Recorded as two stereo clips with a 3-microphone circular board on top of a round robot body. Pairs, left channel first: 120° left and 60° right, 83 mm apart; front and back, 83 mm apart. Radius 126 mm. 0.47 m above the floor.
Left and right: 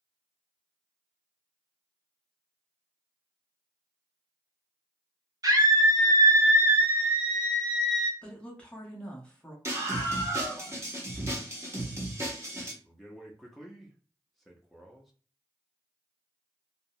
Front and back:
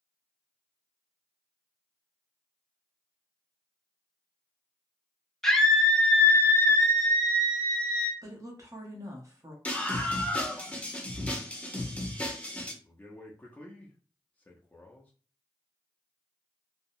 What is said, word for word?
But it looked hard enough for a... We'll get away quickly, said Quarles.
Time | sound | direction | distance
5.4 | a scream | 85° right | 1.2 m
8.2 | a woman speaking | 170° right | 1.0 m
9.7 | a scream | 55° right | 1.4 m
12.8 | a man speaking | 30° left | 0.7 m